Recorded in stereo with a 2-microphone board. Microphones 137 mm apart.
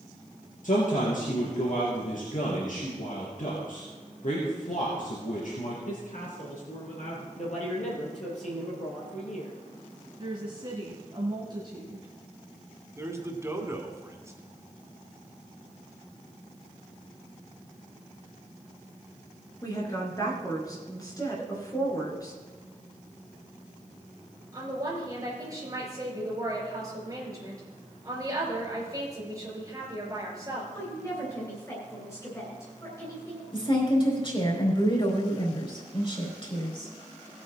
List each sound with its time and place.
0.6 s a man speaking: 70° left (ahead or behind), 4.5 m
5.8 s a woman speaking: 65° left (ahead or behind), 3 m
7.4 s a man speaking: 60° left (ahead or behind), 5 m
10.2 s a woman speaking: 35° right (ahead or behind), 1.8 m
13.0 s a man speaking: 20° right (ahead or behind), 2 m
19.6 s a woman speaking: 25° left (ahead or behind), 4 m
24.5 s a woman speaking: 25° right (ahead or behind), 5 m
30.7 s a woman speaking: 25° left (ahead or behind), 3 m
33.5 s a woman speaking: 40° left (ahead or behind), 4 m